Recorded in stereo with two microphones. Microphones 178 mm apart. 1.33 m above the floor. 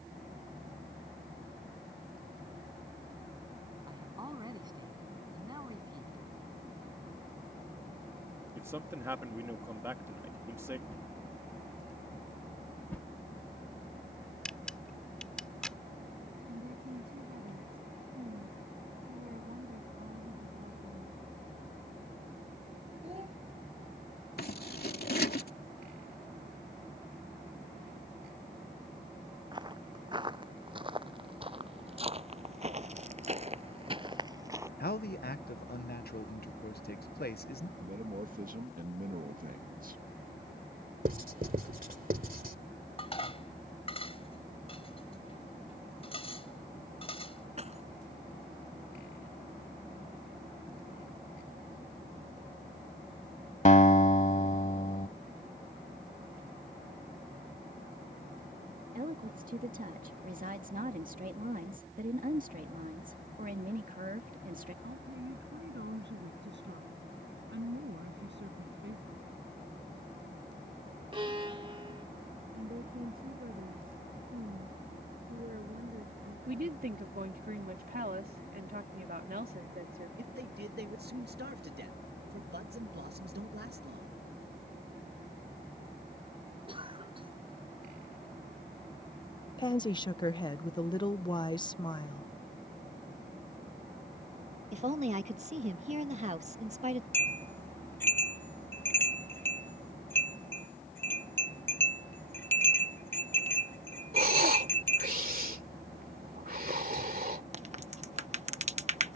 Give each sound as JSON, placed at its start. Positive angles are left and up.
{"t": 3.9, "sound": "a man speaking", "side_deg": -25}
{"t": 8.6, "sound": "a man speaking", "side_deg": -15}
{"t": 10.9, "sound": "a whoosh", "side_deg": 10}
{"t": 14.4, "sound": "a camera shutter", "side_deg": 5}
{"t": 16.5, "sound": "a woman speaking", "side_deg": -55}
{"t": 23.0, "sound": "a child speaking", "side_deg": -35}
{"t": 24.4, "sound": "scissors", "side_deg": 60}
{"t": 29.5, "sound": "footsteps", "side_deg": -25}
{"t": 34.8, "sound": "a man speaking", "side_deg": 60}
{"t": 37.8, "sound": "a man speaking", "side_deg": -50}
{"t": 41.0, "sound": "writing", "side_deg": -55}
{"t": 43.0, "sound": "dishes clattering", "side_deg": 30}
{"t": 47.6, "sound": "keys jangling", "side_deg": -35}
{"t": 53.6, "sound": "a guitar", "side_deg": 45}
{"t": 59.0, "sound": "a woman speaking", "side_deg": -50}
{"t": 64.8, "sound": "a woman speaking", "side_deg": -85}
{"t": 71.1, "sound": "a violin", "side_deg": -25}
{"t": 72.5, "sound": "a woman speaking", "side_deg": -55}
{"t": 76.5, "sound": "a woman speaking", "side_deg": -55}
{"t": 80.2, "sound": "a man speaking", "side_deg": -65}
{"t": 86.7, "sound": "a cough", "side_deg": -30}
{"t": 89.6, "sound": "a woman speaking", "side_deg": 25}
{"t": 94.7, "sound": "a woman speaking", "side_deg": -40}
{"t": 97.1, "sound": "a bell", "side_deg": 10}
{"t": 104.1, "sound": "breathing", "side_deg": -55}
{"t": 107.5, "sound": "a crack", "side_deg": -40}